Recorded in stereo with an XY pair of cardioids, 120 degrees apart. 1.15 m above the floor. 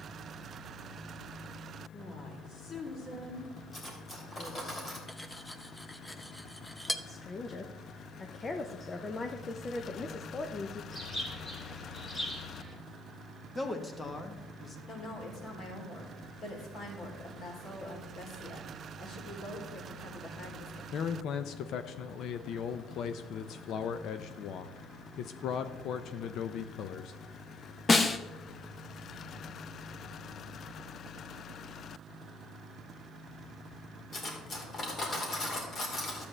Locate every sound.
1.9 s a woman speaking: 50° left, 2.5 m
3.7 s cutlery clinking: 30° left, 3 m
5.1 s cutlery clinking: 10° left, 0.6 m
7.1 s a woman speaking: 30° left, 0.7 m
10.9 s a bird: 20° left, 2.5 m
13.6 s a man speaking: 20° left, 1.3 m
14.9 s a woman speaking: 50° left, 3.5 m
20.9 s a man speaking: 65° left, 0.6 m
27.9 s a snare drum: 20° left, 0.8 m
34.1 s cutlery clinking: 40° left, 2.5 m